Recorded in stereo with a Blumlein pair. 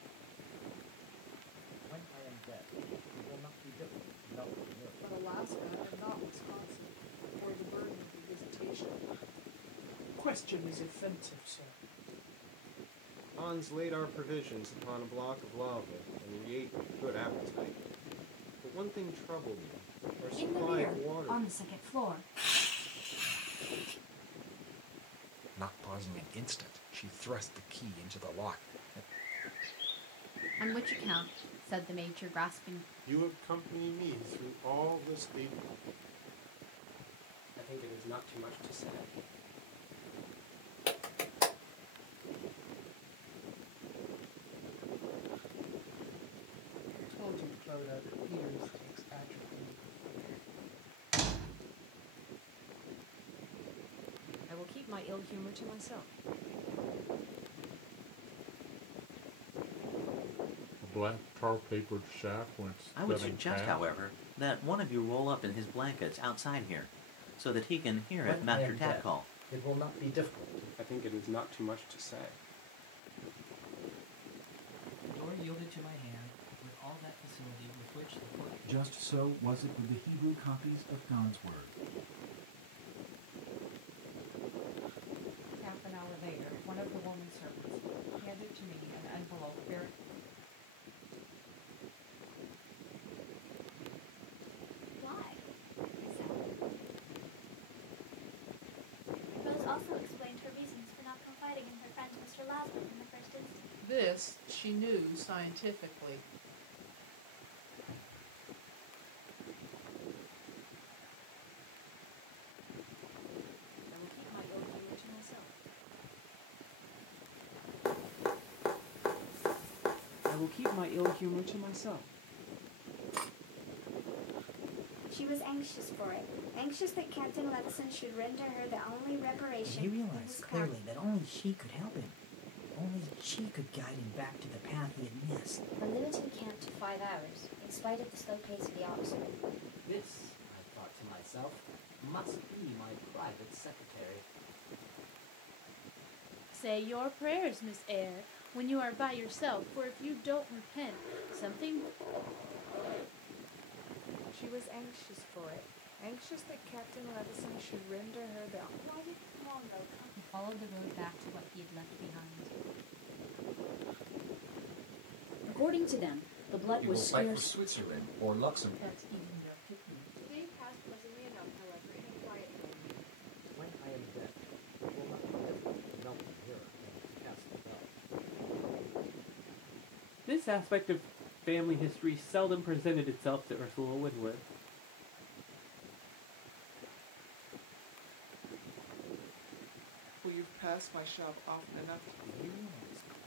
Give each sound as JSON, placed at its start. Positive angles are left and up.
{"t": 1.9, "sound": "a man speaking", "azimuth_deg": 20, "distance_m": 1.0}
{"t": 5.0, "sound": "a woman speaking", "azimuth_deg": 60, "distance_m": 1.1}
{"t": 10.0, "sound": "a woman speaking", "azimuth_deg": 65, "distance_m": 0.9}
{"t": 13.4, "sound": "a man speaking", "azimuth_deg": -20, "distance_m": 0.6}
{"t": 20.4, "sound": "a woman speaking", "azimuth_deg": 30, "distance_m": 1.5}
{"t": 22.4, "sound": "laughter", "azimuth_deg": 30, "distance_m": 1.5}
{"t": 25.6, "sound": "a man speaking", "azimuth_deg": -5, "distance_m": 0.7}
{"t": 29.1, "sound": "a bird", "azimuth_deg": 65, "distance_m": 0.6}
{"t": 30.6, "sound": "a woman speaking", "azimuth_deg": -10, "distance_m": 0.8}
{"t": 33.1, "sound": "a man speaking", "azimuth_deg": -60, "distance_m": 0.6}
{"t": 37.6, "sound": "a man speaking", "azimuth_deg": 45, "distance_m": 1.3}
{"t": 40.9, "sound": "a clap", "azimuth_deg": 50, "distance_m": 1.2}
{"t": 47.0, "sound": "a woman speaking", "azimuth_deg": 35, "distance_m": 1.4}
{"t": 51.1, "sound": "a door slam", "azimuth_deg": -25, "distance_m": 0.8}
{"t": 54.5, "sound": "a woman speaking", "azimuth_deg": -10, "distance_m": 0.7}
{"t": 60.8, "sound": "a man speaking", "azimuth_deg": -5, "distance_m": 0.7}
{"t": 63.0, "sound": "a man speaking", "azimuth_deg": 40, "distance_m": 0.7}
{"t": 68.2, "sound": "a man speaking", "azimuth_deg": 45, "distance_m": 1.3}
{"t": 70.8, "sound": "a man speaking", "azimuth_deg": 30, "distance_m": 0.6}
{"t": 75.1, "sound": "a man speaking", "azimuth_deg": 35, "distance_m": 1.5}
{"t": 78.6, "sound": "a man speaking", "azimuth_deg": -65, "distance_m": 1.0}
{"t": 85.6, "sound": "a woman speaking", "azimuth_deg": 35, "distance_m": 1.4}
{"t": 95.0, "sound": "a woman speaking", "azimuth_deg": 55, "distance_m": 0.6}
{"t": 99.4, "sound": "a woman speaking", "azimuth_deg": 45, "distance_m": 1.3}
{"t": 103.8, "sound": "a woman speaking", "azimuth_deg": -55, "distance_m": 0.8}
{"t": 107.9, "sound": "a cupboard door", "azimuth_deg": 65, "distance_m": 0.8}
{"t": 113.9, "sound": "a woman speaking", "azimuth_deg": 65, "distance_m": 1.0}
{"t": 117.8, "sound": "dripping", "azimuth_deg": 20, "distance_m": 0.9}
{"t": 120.3, "sound": "a woman speaking", "azimuth_deg": 25, "distance_m": 0.6}
{"t": 123.1, "sound": "cutlery clinking", "azimuth_deg": -15, "distance_m": 0.7}
{"t": 125.1, "sound": "a woman speaking", "azimuth_deg": 50, "distance_m": 1.1}
{"t": 129.7, "sound": "a man speaking", "azimuth_deg": 20, "distance_m": 0.9}
{"t": 135.8, "sound": "a woman speaking", "azimuth_deg": 35, "distance_m": 1.3}
{"t": 139.8, "sound": "a man speaking", "azimuth_deg": 65, "distance_m": 0.9}
{"t": 146.5, "sound": "a woman speaking", "azimuth_deg": 25, "distance_m": 0.6}
{"t": 150.8, "sound": "a zipper", "azimuth_deg": 45, "distance_m": 1.0}
{"t": 154.3, "sound": "a woman speaking", "azimuth_deg": 10, "distance_m": 0.8}
{"t": 158.8, "sound": "a woman speaking", "azimuth_deg": 55, "distance_m": 1.2}
{"t": 160.2, "sound": "a woman speaking", "azimuth_deg": -10, "distance_m": 0.8}
{"t": 165.5, "sound": "a woman speaking", "azimuth_deg": 50, "distance_m": 0.9}
{"t": 166.8, "sound": "a man speaking", "azimuth_deg": -70, "distance_m": 0.9}
{"t": 168.8, "sound": "a woman speaking", "azimuth_deg": -55, "distance_m": 0.8}
{"t": 170.2, "sound": "a woman speaking", "azimuth_deg": 35, "distance_m": 1.1}
{"t": 173.5, "sound": "a man speaking", "azimuth_deg": -40, "distance_m": 0.6}
{"t": 180.3, "sound": "a man speaking", "azimuth_deg": 25, "distance_m": 0.6}
{"t": 190.2, "sound": "a woman speaking", "azimuth_deg": -70, "distance_m": 0.5}
{"t": 192.2, "sound": "a man speaking", "azimuth_deg": 35, "distance_m": 0.7}